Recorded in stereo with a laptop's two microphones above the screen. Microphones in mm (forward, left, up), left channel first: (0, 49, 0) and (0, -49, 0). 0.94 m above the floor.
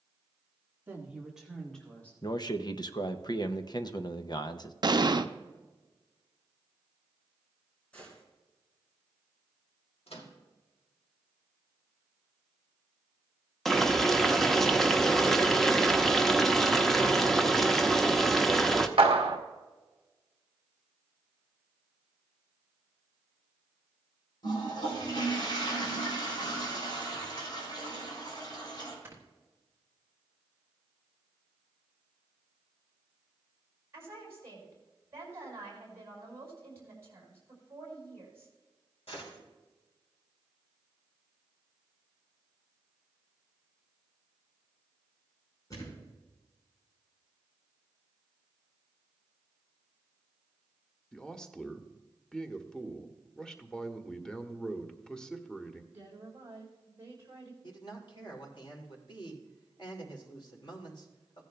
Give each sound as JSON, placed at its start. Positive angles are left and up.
{"t": 0.9, "sound": "a woman speaking", "side_deg": -25, "distance_m": 1.6}
{"t": 2.2, "sound": "a man speaking", "side_deg": 45, "distance_m": 0.6}
{"t": 4.8, "sound": "an explosion", "side_deg": -45, "distance_m": 0.6}
{"t": 7.9, "sound": "a gunshot", "side_deg": 10, "distance_m": 3.0}
{"t": 10.1, "sound": "a microwave", "side_deg": 75, "distance_m": 1.7}
{"t": 13.7, "sound": "boiling", "side_deg": 5, "distance_m": 0.8}
{"t": 19.0, "sound": "a clap", "side_deg": -60, "distance_m": 1.1}
{"t": 24.4, "sound": "a toilet flushing", "side_deg": 45, "distance_m": 3.0}
{"t": 29.1, "sound": "snoring", "side_deg": -25, "distance_m": 1.4}
{"t": 33.9, "sound": "a woman speaking", "side_deg": -30, "distance_m": 4.5}
{"t": 39.1, "sound": "a gunshot", "side_deg": 75, "distance_m": 3.0}
{"t": 45.7, "sound": "a thud", "side_deg": 35, "distance_m": 5.0}
{"t": 51.1, "sound": "a man speaking", "side_deg": 5, "distance_m": 1.2}
{"t": 55.9, "sound": "a woman speaking", "side_deg": -25, "distance_m": 3.5}
{"t": 57.6, "sound": "a man speaking", "side_deg": 55, "distance_m": 3.0}